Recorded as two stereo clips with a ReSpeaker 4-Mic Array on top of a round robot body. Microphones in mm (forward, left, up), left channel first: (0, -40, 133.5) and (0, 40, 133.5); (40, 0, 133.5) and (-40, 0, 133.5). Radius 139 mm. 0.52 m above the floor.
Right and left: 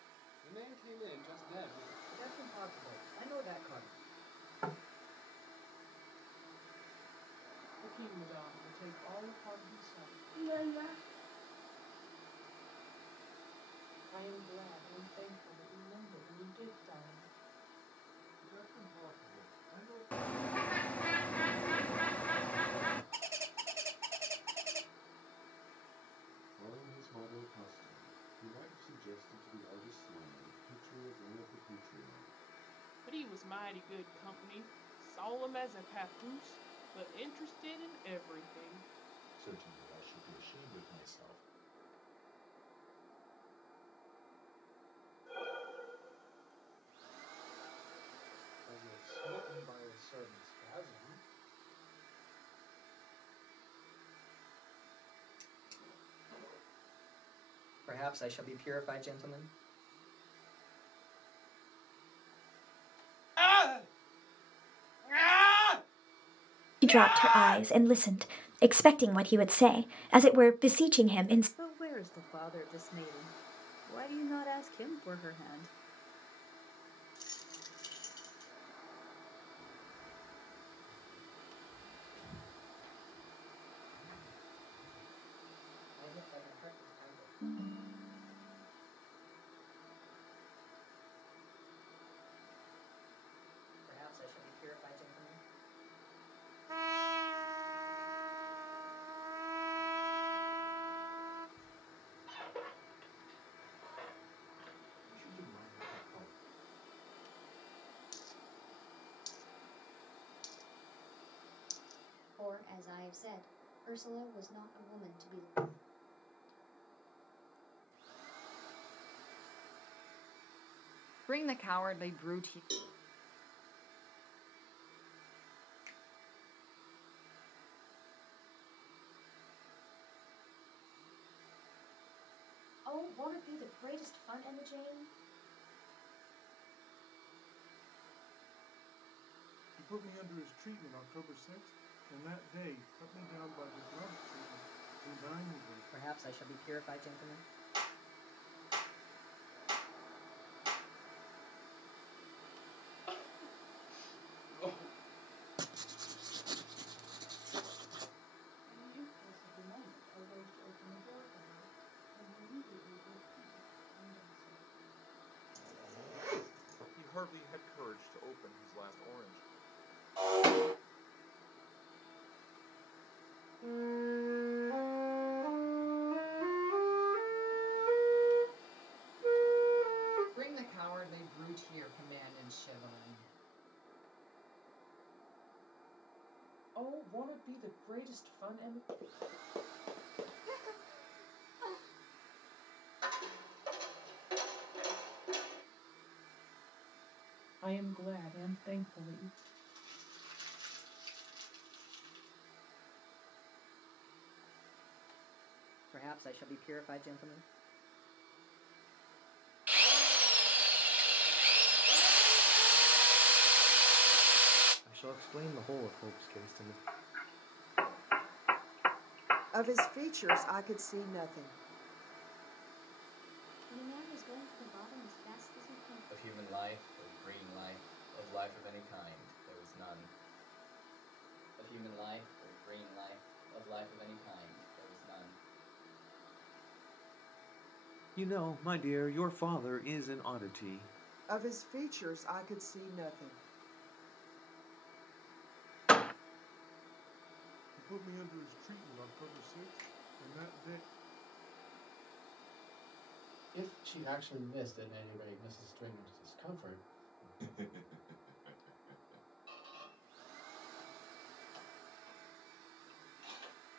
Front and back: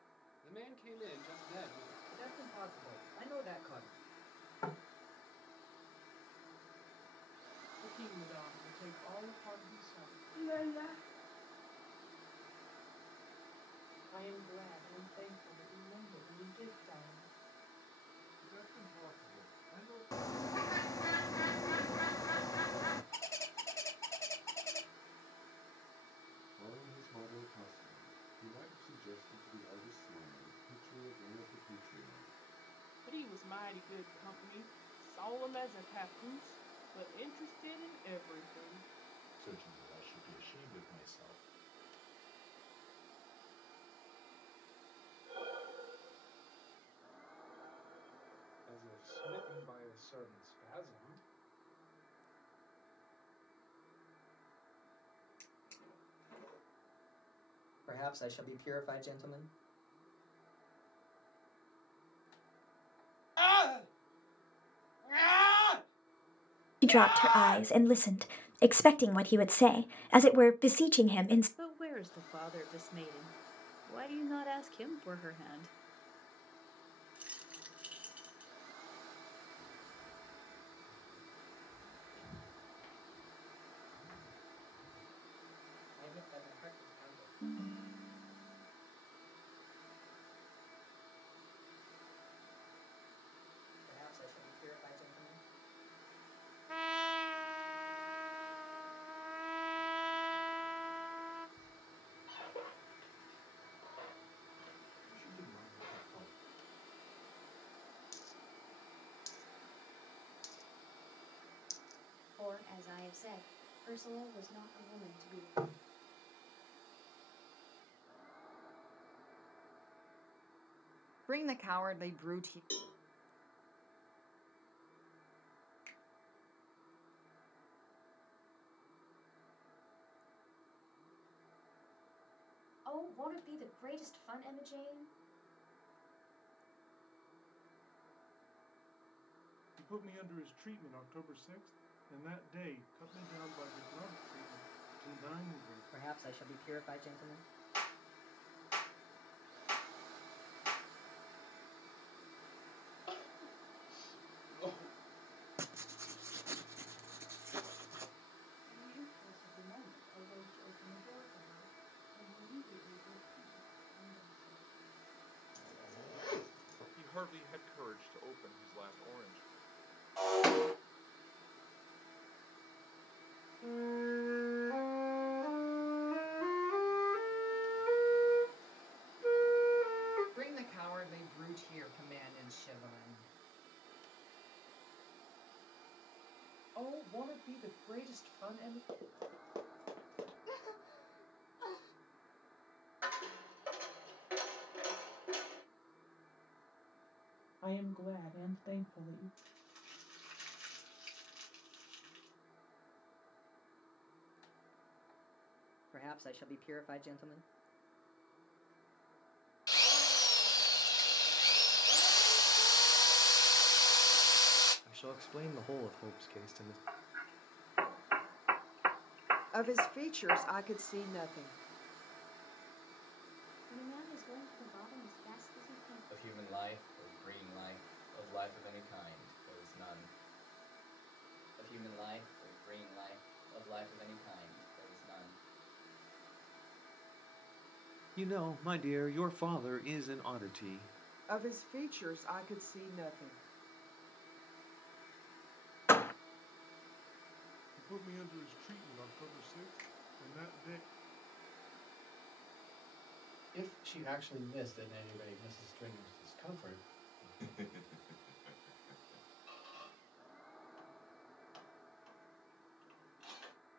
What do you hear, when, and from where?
0.4 s a man speaking: 75° left, 1.5 m
2.1 s a man speaking: 85° left, 2.5 m
4.6 s knocking: 40° left, 1.6 m
7.8 s a woman speaking: 105° left, 1.6 m
10.3 s a child speaking: 60° left, 1.1 m
14.1 s a woman speaking: 60° left, 2.5 m
18.4 s a man speaking: 70° left, 4 m
20.1 s a bird: 20° right, 0.7 m
23.1 s a bird: 45° left, 0.9 m
26.6 s a man speaking: 105° left, 3 m
33.1 s a woman speaking: 5° right, 0.8 m
39.4 s a man speaking: 65° left, 2.5 m
45.3 s breathing: straight behind, 0.5 m
48.7 s a man speaking: 80° left, 3 m
55.4 s a drawer: 65° left, 3.5 m
57.9 s a man speaking: 10° left, 1.9 m
63.4 s a scream: 10° right, 1.9 m
66.8 s a woman speaking: 35° left, 0.8 m
71.6 s a woman speaking: 100° right, 0.9 m
77.2 s keys jangling: 110° right, 1.0 m
79.6 s footsteps: 20° right, 0.7 m; by 85.0 s 90° left, 3.5 m
86.0 s a man speaking: 100° left, 3 m
87.4 s a ringtone: 70° left, 2 m
93.9 s a man speaking: 35° left, 2 m
96.7 s a trumpet: 110° left, 0.7 m
101.6 s a squeak: straight ahead, 1.5 m
105.0 s a man speaking: 60° left, 2.5 m
108.1 s a dropped coin: 50° right, 0.6 m
112.4 s a woman speaking: 115° left, 2 m
115.6 s knocking: 155° right, 1.1 m
121.3 s a woman speaking: 140° right, 0.7 m
122.7 s a cowbell: 65° left, 1.4 m
125.9 s a finger snap: 55° left, 1.6 m
132.8 s a woman speaking: 100° left, 4.5 m
139.8 s a man speaking: 115° left, 1.2 m
145.9 s a man speaking: 45° right, 1.4 m
147.7 s a clap: 75° left, 4.5 m
153.1 s crying: 15° right, 1.3 m
155.6 s writing: 125° left, 0.6 m
158.7 s a woman speaking: 105° left, 3 m
165.6 s a zipper: 35° left, 0.6 m
167.0 s a man speaking: 110° right, 0.9 m
170.2 s breaking glass: 90° left, 3 m
173.6 s a flute: 85° left, 2 m
180.3 s a woman speaking: 90° left, 4.5 m
186.8 s a woman speaking: 95° left, 4 m
188.9 s running footsteps: 145° left, 1.2 m; by 190.4 s 110° left, 0.8 m
190.5 s a gasp: 45° left, 0.5 m
193.0 s a dropped coin: 110° left, 3 m
197.6 s a woman speaking: 10° left, 1.2 m
199.4 s crumpling: 100° left, 3 m
205.9 s a man speaking: 50° right, 0.6 m
209.7 s a drill: 25° left, 1.0 m
214.8 s a man speaking: 70° left, 0.7 m
216.9 s hammering: 140° right, 0.9 m
219.5 s a woman speaking: 70° left, 0.8 m
223.7 s a woman speaking: 50° left, 1.6 m
226.1 s a man speaking: 50° left, 2.5 m
231.6 s a man speaking: 100° left, 2.5 m
238.2 s a man speaking: 120° right, 0.8 m
241.3 s a woman speaking: 125° left, 1.0 m
245.9 s a door slam: 25° right, 0.6 m
247.8 s a man speaking: 80° left, 0.9 m
249.8 s a finger snap: 115° left, 2.5 m
253.5 s a man speaking: 90° left, 4.5 m
257.4 s laughter: 90° left, 4 m
259.5 s a squeak: 95° left, 2.5 m